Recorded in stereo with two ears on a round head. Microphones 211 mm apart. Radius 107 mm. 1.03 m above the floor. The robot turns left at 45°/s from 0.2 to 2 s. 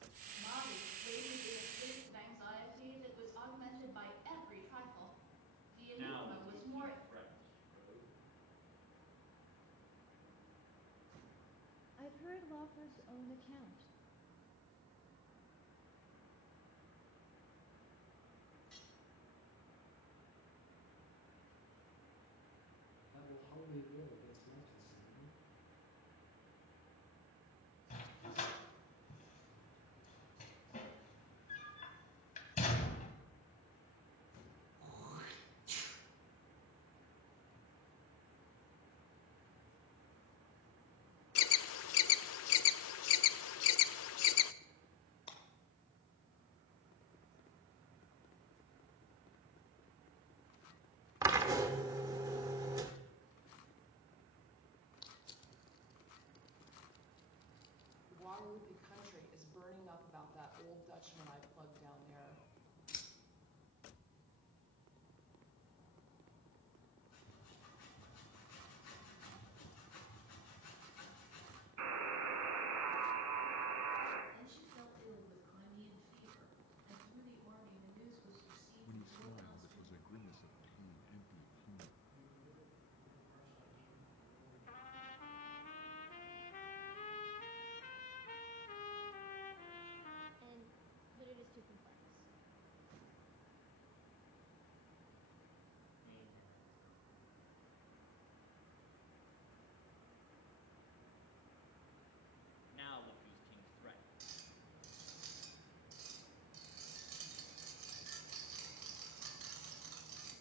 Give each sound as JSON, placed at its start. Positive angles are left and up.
{"t": 0.4, "sound": "a woman speaking", "azimuth_deg": -30, "distance_m": 5.5}
{"t": 5.9, "sound": "a man speaking", "side_deg": -65, "distance_m": 7.5}
{"t": 12.0, "sound": "a woman speaking", "side_deg": 5, "distance_m": 0.9}
{"t": 18.7, "sound": "cutlery clinking", "side_deg": 5, "distance_m": 9.5}
{"t": 23.1, "sound": "a man speaking", "side_deg": 85, "distance_m": 2.0}
{"t": 27.9, "sound": "a dog barking", "side_deg": 30, "distance_m": 1.9}
{"t": 34.8, "sound": "throat clearing", "side_deg": -75, "distance_m": 4.5}
{"t": 41.4, "sound": "an alarm", "side_deg": 65, "distance_m": 0.5}
{"t": 45.3, "sound": "breaking glass", "side_deg": 25, "distance_m": 2.5}
{"t": 51.2, "sound": "a drill", "side_deg": -15, "distance_m": 1.0}
{"t": 55.0, "sound": "crushing", "side_deg": 20, "distance_m": 0.9}
{"t": 58.1, "sound": "a woman speaking", "side_deg": -5, "distance_m": 3.0}
{"t": 62.9, "sound": "scissors", "side_deg": 40, "distance_m": 1.5}
{"t": 67.1, "sound": "sawing", "side_deg": 85, "distance_m": 6.0}
{"t": 71.8, "sound": "a buzzer", "side_deg": -80, "distance_m": 3.0}
{"t": 74.3, "sound": "a woman speaking", "side_deg": -55, "distance_m": 9.0}
{"t": 78.8, "sound": "a man speaking", "side_deg": 55, "distance_m": 0.7}
{"t": 82.1, "sound": "a man speaking", "side_deg": -50, "distance_m": 8.5}
{"t": 84.7, "sound": "a trumpet", "side_deg": 30, "distance_m": 0.9}
{"t": 90.4, "sound": "a woman speaking", "side_deg": -20, "distance_m": 1.6}
{"t": 96.0, "sound": "a man speaking", "side_deg": 80, "distance_m": 6.0}
{"t": 102.7, "sound": "a man speaking", "side_deg": 50, "distance_m": 1.6}
{"t": 104.2, "sound": "a clink", "side_deg": -65, "distance_m": 2.5}